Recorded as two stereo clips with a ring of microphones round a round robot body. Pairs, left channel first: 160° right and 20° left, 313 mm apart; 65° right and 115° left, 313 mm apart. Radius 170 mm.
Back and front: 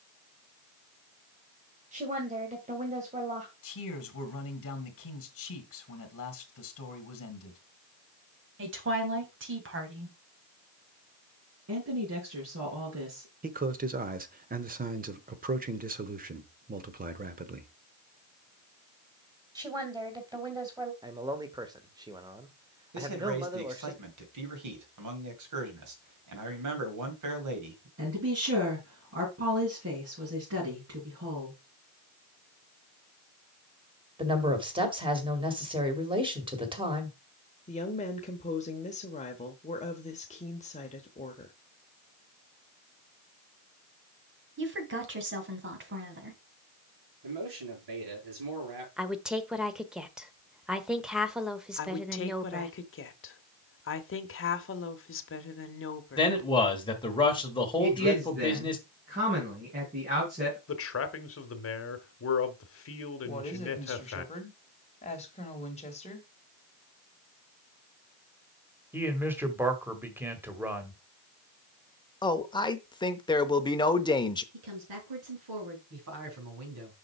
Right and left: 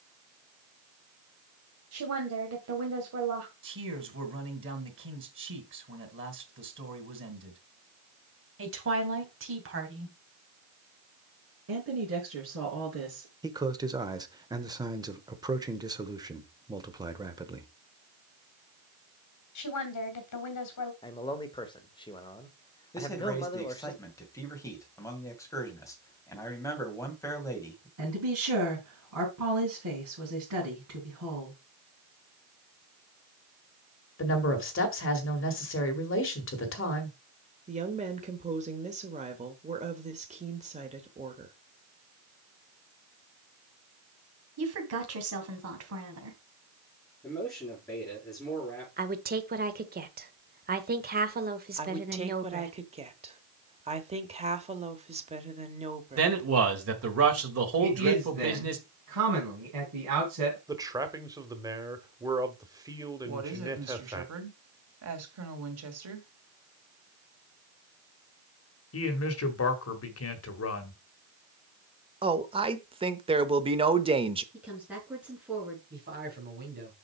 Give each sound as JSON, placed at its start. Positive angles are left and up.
{"t": 1.9, "sound": "a woman speaking", "azimuth_deg": 85, "distance_m": 2.0}
{"t": 3.6, "sound": "a man speaking", "azimuth_deg": 160, "distance_m": 2.0}
{"t": 8.6, "sound": "a woman speaking", "azimuth_deg": 70, "distance_m": 3.0}
{"t": 11.7, "sound": "a woman speaking", "azimuth_deg": 70, "distance_m": 4.0}
{"t": 13.4, "sound": "a man speaking", "azimuth_deg": 45, "distance_m": 1.0}
{"t": 19.6, "sound": "a woman speaking", "azimuth_deg": -50, "distance_m": 2.5}
{"t": 21.0, "sound": "a man speaking", "azimuth_deg": -25, "distance_m": 1.1}
{"t": 22.9, "sound": "a man speaking", "azimuth_deg": 10, "distance_m": 2.0}
{"t": 28.0, "sound": "a woman speaking", "azimuth_deg": 75, "distance_m": 4.0}
{"t": 34.2, "sound": "a woman speaking", "azimuth_deg": -45, "distance_m": 1.9}
{"t": 37.7, "sound": "a woman speaking", "azimuth_deg": 160, "distance_m": 1.1}
{"t": 44.6, "sound": "a woman speaking", "azimuth_deg": 75, "distance_m": 2.0}
{"t": 47.2, "sound": "a man speaking", "azimuth_deg": 15, "distance_m": 5.0}
{"t": 49.0, "sound": "a woman speaking", "azimuth_deg": 110, "distance_m": 1.1}
{"t": 51.8, "sound": "a woman speaking", "azimuth_deg": 175, "distance_m": 1.1}
{"t": 56.2, "sound": "a man speaking", "azimuth_deg": 130, "distance_m": 1.6}
{"t": 57.8, "sound": "a man speaking", "azimuth_deg": 85, "distance_m": 3.0}
{"t": 60.7, "sound": "a man speaking", "azimuth_deg": -175, "distance_m": 1.3}
{"t": 63.2, "sound": "a woman speaking", "azimuth_deg": 135, "distance_m": 2.5}
{"t": 68.9, "sound": "a man speaking", "azimuth_deg": -60, "distance_m": 1.6}
{"t": 72.2, "sound": "a man speaking", "azimuth_deg": 155, "distance_m": 0.9}
{"t": 74.5, "sound": "a woman speaking", "azimuth_deg": 25, "distance_m": 4.5}
{"t": 75.9, "sound": "a man speaking", "azimuth_deg": 55, "distance_m": 3.5}